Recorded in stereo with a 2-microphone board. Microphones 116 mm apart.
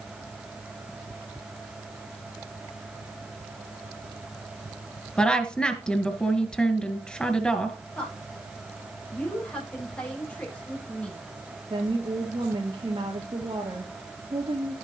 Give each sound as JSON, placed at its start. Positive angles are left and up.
{"t": 5.2, "sound": "a woman speaking", "side_deg": 10, "distance_m": 1.6}
{"t": 8.0, "sound": "a woman speaking", "side_deg": 15, "distance_m": 8.5}
{"t": 11.7, "sound": "a woman speaking", "side_deg": -45, "distance_m": 3.0}